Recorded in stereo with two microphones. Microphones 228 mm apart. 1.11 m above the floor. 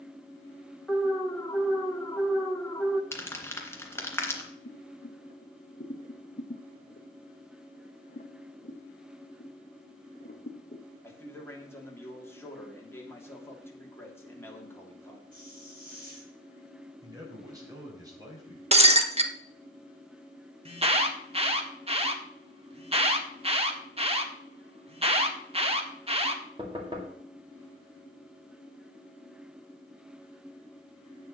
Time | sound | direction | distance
0.9 | an alarm | 5° left (ahead or behind) | 0.9 m
3.1 | crumpling | 10° left (ahead or behind) | 2 m
4.7 | boiling | 40° left (ahead or behind) | 1.3 m
11.0 | a man speaking | 10° left (ahead or behind) | 3 m
15.3 | a hiss | 35° right (ahead or behind) | 5 m
17.0 | a man speaking | 15° right (ahead or behind) | 5 m
18.7 | breaking glass | 25° right (ahead or behind) | 1.1 m
20.6 | an alarm | 25° right (ahead or behind) | 1.5 m
26.6 | knocking | 20° right (ahead or behind) | 2.5 m